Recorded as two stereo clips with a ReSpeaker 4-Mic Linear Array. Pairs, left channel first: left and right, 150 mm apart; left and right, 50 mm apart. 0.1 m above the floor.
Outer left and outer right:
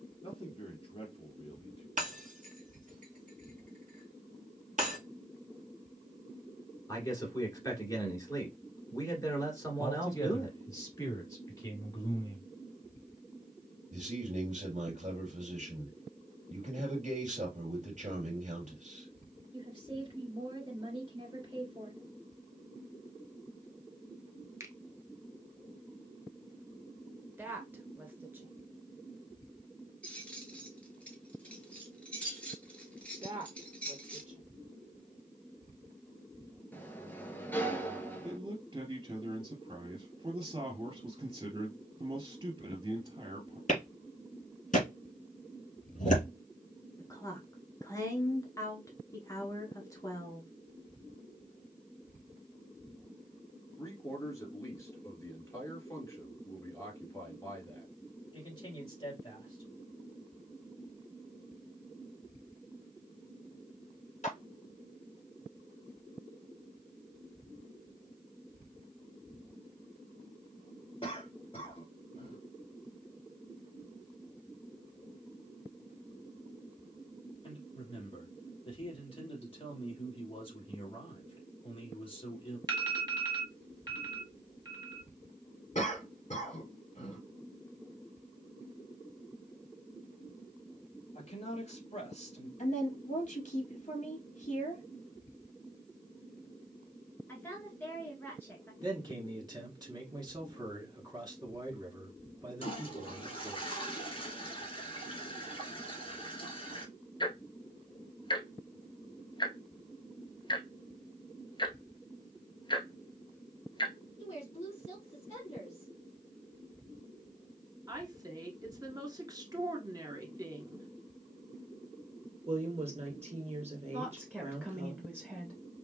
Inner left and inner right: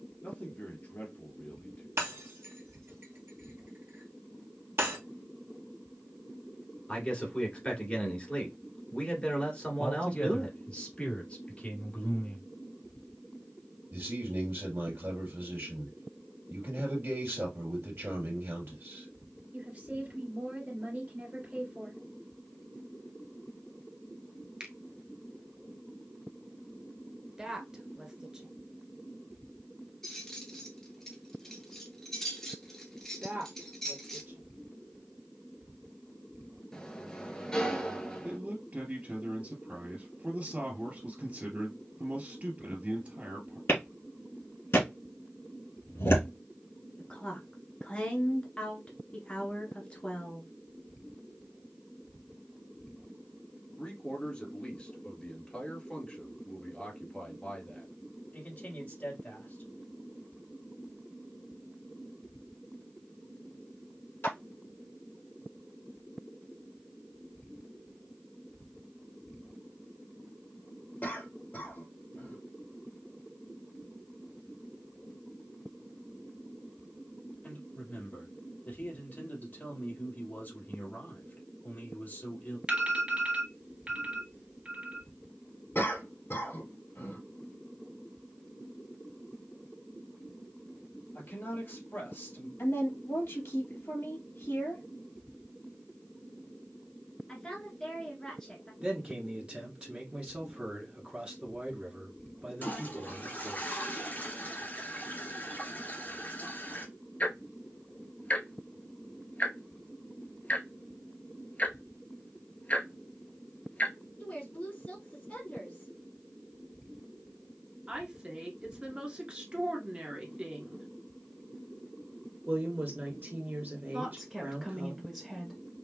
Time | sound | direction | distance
0.2 | a man speaking | 40° left (ahead or behind) | 1.6 m
2.0 | breaking glass | 60° right (ahead or behind) | 1.4 m
6.9 | a man speaking | 25° left (ahead or behind) | 1.9 m
9.8 | a man speaking | 25° left (ahead or behind) | 2.5 m
13.9 | a man speaking | 55° right (ahead or behind) | 2.5 m
19.5 | a woman speaking | 30° right (ahead or behind) | 2.5 m
24.6 | a finger snap | 20° right (ahead or behind) | 1.1 m
27.4 | a woman speaking | 15° right (ahead or behind) | 1.2 m
30.0 | keys jangling | 10° left (ahead or behind) | 1.4 m
33.2 | a woman speaking | 35° right (ahead or behind) | 1.7 m
36.7 | a sliding door | 15° left (ahead or behind) | 0.8 m
38.2 | a man speaking | 35° right (ahead or behind) | 2.5 m
43.7 | a clap | 60° left (ahead or behind) | 2.5 m
47.0 | a woman speaking | 20° left (ahead or behind) | 1.1 m
53.8 | a man speaking | 20° left (ahead or behind) | 1.8 m
58.3 | a man speaking | 30° left (ahead or behind) | 3 m
64.2 | a clap | 50° left (ahead or behind) | 2 m
71.0 | a cough | 35° left (ahead or behind) | 2.5 m
77.4 | a man speaking | 35° left (ahead or behind) | 2.5 m
82.7 | an alarm | 25° right (ahead or behind) | 1.9 m
85.8 | a cough | 55° left (ahead or behind) | 2.5 m
91.2 | a man speaking | 45° left (ahead or behind) | 2 m
92.6 | a woman speaking | 55° left (ahead or behind) | 2.5 m
97.3 | a woman speaking | 15° left (ahead or behind) | 1.4 m
98.8 | a man speaking | 25° right (ahead or behind) | 1.3 m
102.6 | a toilet flushing | 35° left (ahead or behind) | 2 m
107.2 | ticking | 30° left (ahead or behind) | 0.7 m
114.2 | a woman speaking | 40° left (ahead or behind) | 2.5 m
117.9 | a woman speaking | 25° right (ahead or behind) | 1.2 m
122.5 | a woman speaking | 45° right (ahead or behind) | 1.8 m
123.9 | a woman speaking | 10° right (ahead or behind) | 1.4 m